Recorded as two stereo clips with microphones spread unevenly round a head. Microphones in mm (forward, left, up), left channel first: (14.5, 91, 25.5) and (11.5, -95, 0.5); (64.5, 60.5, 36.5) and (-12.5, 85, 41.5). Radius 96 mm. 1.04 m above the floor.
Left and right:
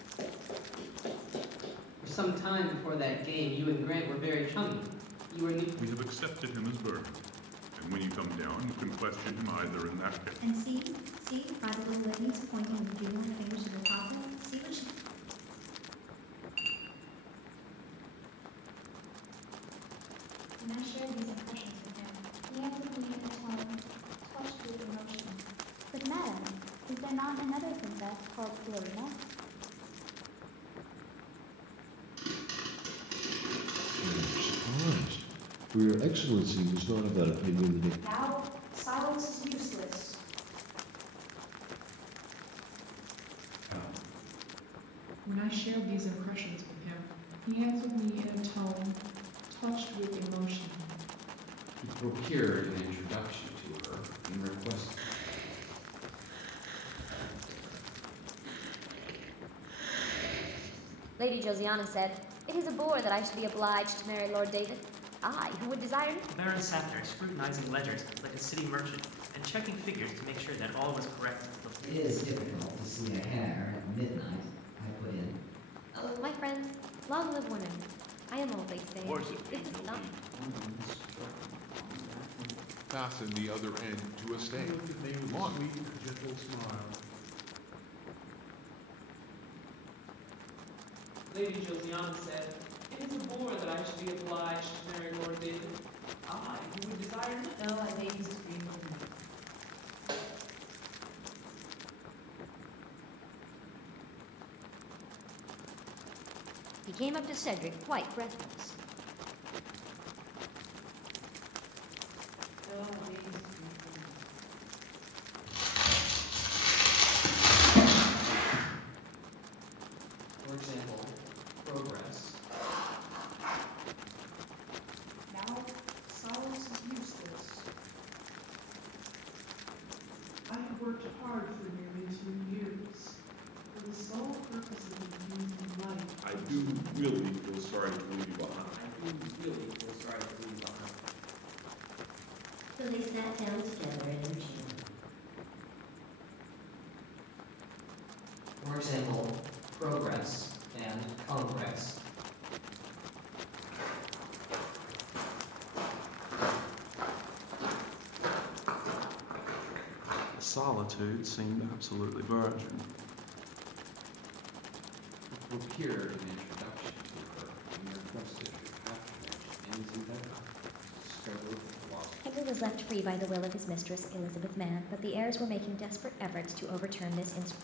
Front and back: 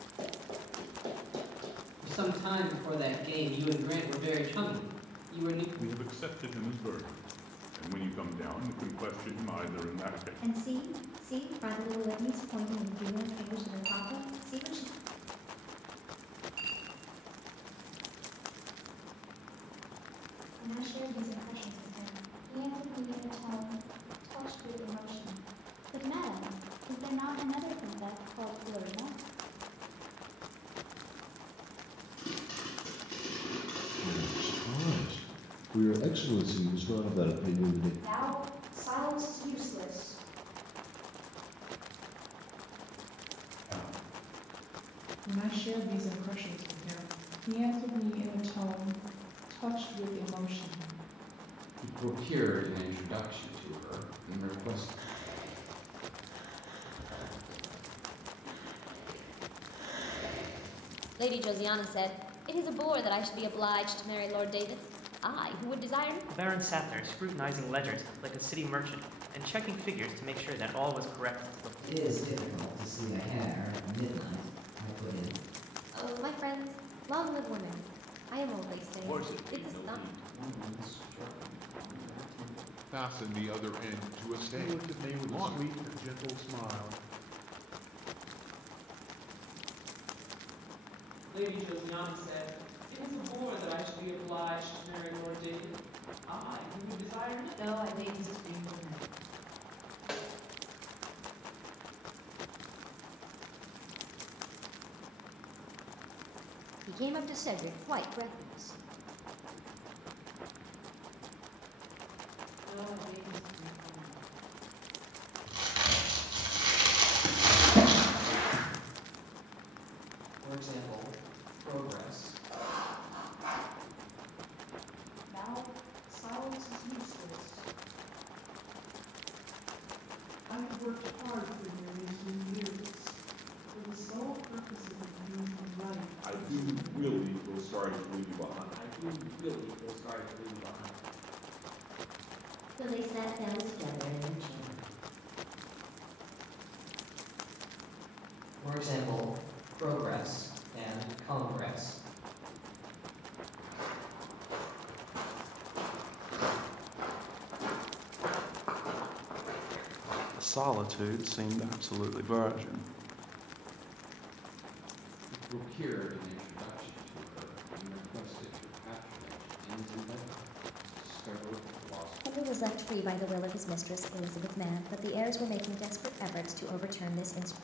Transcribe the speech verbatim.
Some time before that game, you and Grant were very chummy. You were... We have accepted him as bird. And when you come down, you can question him either in that case. And see? See? Rather than Libby's pointing and giving her finger to the papa, see what she... When I shared these impressions with him, he answered me in a tone touched with emotion. But madam, is there not another princess called Florina? For your excellency is not of that opinion that... Now, silence is useless. When I shared these impressions with him, he answered me in a tone touched with emotion. He procured an introduction to her and requested. Lady Josiana said, "It is a bore that I should be obliged to marry Lord David. I, who would desire..." The Baron sat there, scrutinizing ledgers like a city merchant, and checking figures to make sure that all was correct to the point. It is difficult to see a hare at midnight, I put in. Oh, my friends, long live women. I am old, they say. It's a stop. Fasten the other end to a stake. He looked at me with a sweet and gentle smile. Lady Josiana said, "It is a bore that I should be obliged to marry Lord David. I, who would desire nothing." No, I beg you to speak with him. He came up to Cedric quite breathless. No, I beg you to speak with him. For example, progress. Now, silence is useless. I have worked hard for nearly two years, for the sole purpose of improving life. I do really feel sorry to leave you behind. I do really feel sorry to leave you behind. So they sat down together in their chamber. For example, progress and congress. The solitude seemed absolutely virgin. He procured an introduction to her and requested her patronage in his endeavor to discover the philosophy. Henry was left free by the will of his mistress, Elizabeth Mann, but the heirs were making desperate efforts to overturn this institution.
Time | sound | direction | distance
0.2 | running footsteps | 145° left | 4.5 m
2.0 | a man speaking | 165° left | 2 m
5.7 | a man speaking | 100° right | 0.7 m
10.4 | a woman speaking | 105° right | 1.5 m
13.8 | a clink | 150° right | 0.6 m
20.6 | a woman speaking | 145° left | 3 m
25.9 | a woman speaking | 160° right | 0.9 m
32.2 | a pop | 90° right | 1.9 m
34.0 | a man speaking | 50° right | 0.5 m
38.0 | a woman speaking | 170° left | 3 m
43.7 | a man speaking | 85° right | 3 m
45.3 | a woman speaking | 100° right | 1.6 m
51.8 | a man speaking | 150° left | 1.2 m
55.0 | whispering | 130° right | 0.6 m
61.2 | a woman speaking | 20° right | 0.6 m
66.3 | a man speaking | 90° left | 1.2 m
71.8 | a man speaking | 135° left | 4 m
76.2 | a woman speaking | straight behind | 0.8 m
79.0 | a man speaking | straight ahead | 1.1 m
80.3 | a man speaking | 165° right | 1.6 m
82.9 | a man speaking | 145° right | 0.6 m
84.6 | a man speaking | 105° left | 0.8 m
91.3 | a woman speaking | 175° left | 3 m
97.6 | a woman speaking | 105° left | 2 m
100.1 | a snare drum | 110° right | 0.7 m
106.9 | a woman speaking | 170° right | 0.5 m
112.7 | a woman speaking | 150° left | 2.5 m
115.5 | a crack | 150° left | 1.2 m
117.6 | a splash | 160° right | 3.5 m
120.4 | a man speaking | 150° left | 3.5 m
122.5 | writing | 175° right | 3 m
125.3 | a woman speaking | 65° right | 1.2 m
130.5 | a woman speaking | 160° right | 3 m
136.2 | a man speaking | 130° right | 0.9 m
138.7 | a man speaking | 65° right | 2.0 m
142.8 | a woman speaking | 135° right | 1.6 m
148.6 | a man speaking | straight behind | 3.5 m
153.6 | footsteps | 140° left | 4.5 m
160.4 | a man speaking | 85° left | 0.7 m
165.3 | a man speaking | 85° right | 1.1 m
172.2 | a woman speaking | straight ahead | 0.7 m